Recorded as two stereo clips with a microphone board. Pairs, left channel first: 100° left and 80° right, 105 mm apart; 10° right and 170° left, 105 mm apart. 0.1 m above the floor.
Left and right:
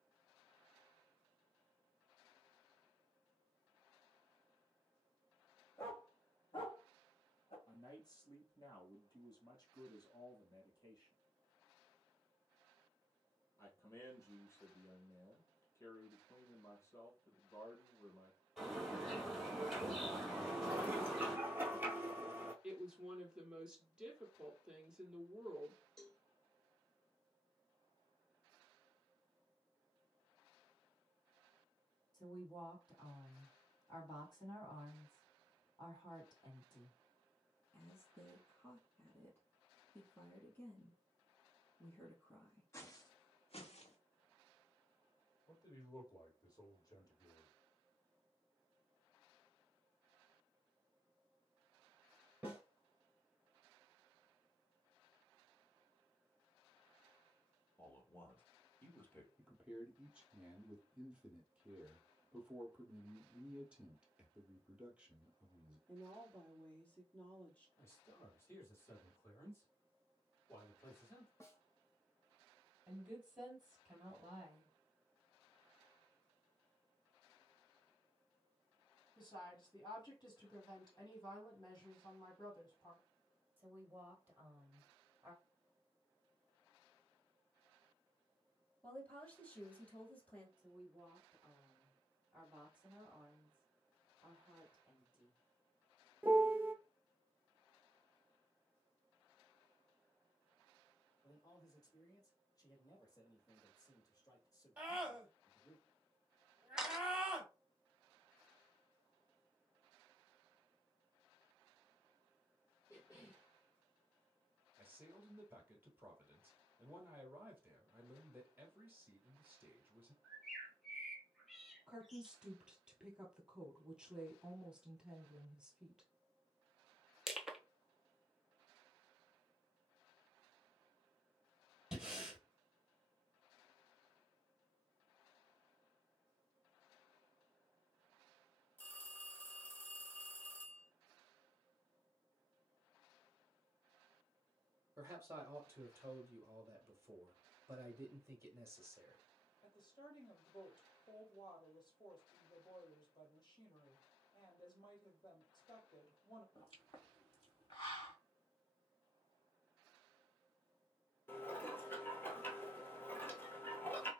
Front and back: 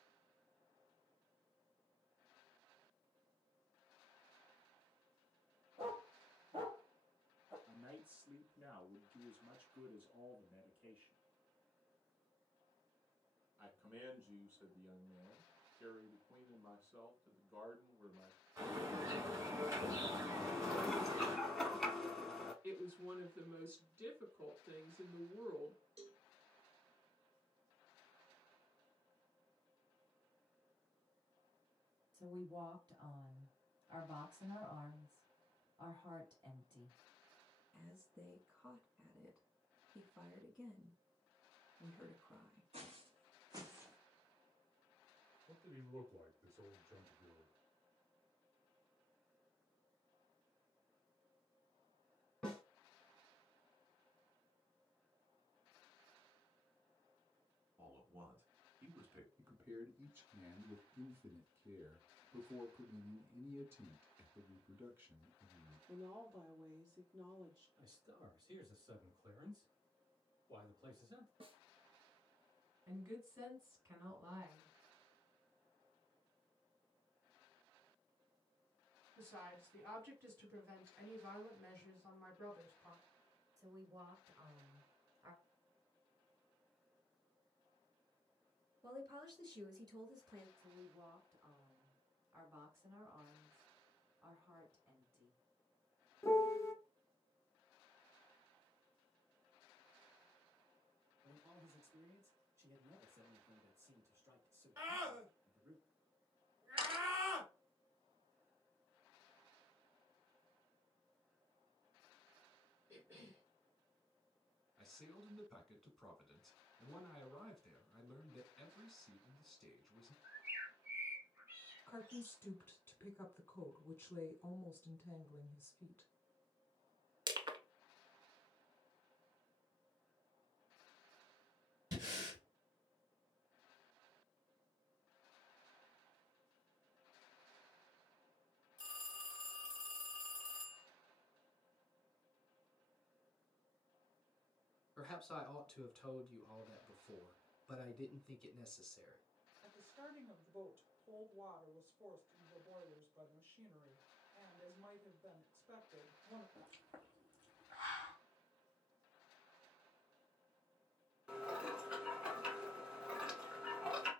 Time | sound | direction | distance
5.8 | a dog barking | 165° left | 1.3 m
7.7 | a man speaking | 100° left | 1.6 m
13.6 | a man speaking | 115° left | 1.3 m
18.6 | a bird | 160° right | 1.8 m
20.4 | dishes clattering | 90° right | 0.8 m
22.6 | a woman speaking | 150° right | 1.1 m
26.0 | a cowbell | 175° right | 0.6 m
32.1 | a woman speaking | 135° left | 2 m
37.7 | a woman speaking | 75° left | 1.7 m
42.7 | footsteps | 165° left | 0.9 m
45.5 | a man speaking | 125° left | 2.0 m
52.4 | a snare drum | 85° right | 1.7 m
57.8 | a man speaking | 130° left | 1.3 m
59.4 | a man speaking | 145° right | 1.4 m
65.9 | a woman speaking | 160° left | 1.3 m
67.8 | a man speaking | 150° left | 2.0 m
71.4 | a snare drum | 160° left | 0.6 m
72.9 | a woman speaking | 150° right | 1.9 m
79.2 | a woman speaking | 115° left | 2 m
83.6 | a woman speaking | 140° right | 1.5 m
88.8 | a woman speaking | 170° left | 1.8 m
90.6 | a woman speaking | 145° right | 1.7 m
96.2 | a piano | 30° right | 0.5 m
101.2 | a man speaking | 125° left | 1.7 m
104.8 | a scream | 145° right | 1.7 m
106.8 | a camera shutter | 160° right | 0.7 m
112.9 | a cough | 120° left | 1.4 m
114.8 | a man speaking | 95° right | 1.3 m
120.2 | a bird | 170° right | 1.4 m
121.9 | a woman speaking | 10° right | 1.1 m
127.3 | crushing | 165° right | 0.5 m
131.9 | breathing | 160° right | 1.8 m
138.8 | a phone ringing | 165° left | 1.5 m
145.0 | a man speaking | 85° right | 1.1 m
149.6 | a woman speaking | 110° left | 1.8 m
156.6 | a pop | 130° left | 1.7 m
161.3 | dishes clattering | 105° left | 0.9 m